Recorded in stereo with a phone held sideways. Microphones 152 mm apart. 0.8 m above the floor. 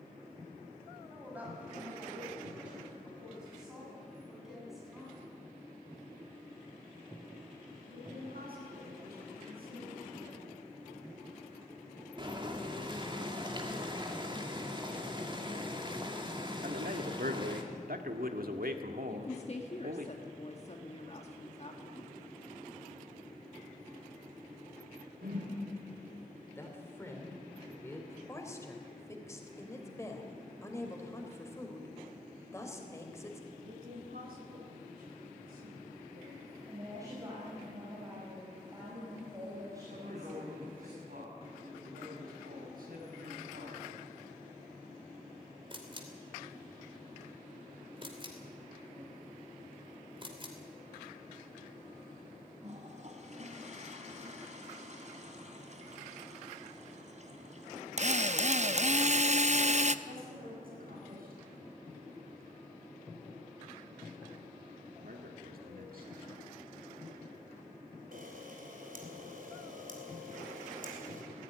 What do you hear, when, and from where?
1.1 s a woman speaking: 10° right (ahead or behind), 6 m; by 5.2 s centre (ahead or behind), 9 m
7.9 s a woman speaking: 80° right, 8 m
12.2 s boiling: 30° right (ahead or behind), 2 m
16.6 s a man speaking: 75° right (ahead or behind), 1.6 m
19.1 s a woman speaking: 45° left (ahead or behind), 1.6 m
25.2 s a whoosh: 80° right, 3 m
26.6 s a man speaking: 15° left (ahead or behind), 3 m
28.1 s a woman speaking: 20° left (ahead or behind), 3 m
33.6 s a woman speaking: 80° right, 3.5 m
36.6 s a woman speaking: 20° right (ahead or behind), 5.5 m
39.9 s a man speaking: 70° right (ahead or behind), 6.5 m
45.7 s a camera shutter: 35° right (ahead or behind), 3 m
52.6 s a toilet flushing: 50° right (ahead or behind), 2 m
58.0 s a drill: 50° right (ahead or behind), 0.6 m
60.0 s a woman speaking: 75° right (ahead or behind), 6 m
65.0 s a man speaking: 70° right (ahead or behind), 1.7 m
68.1 s a camera shutter: 65° right (ahead or behind), 3.5 m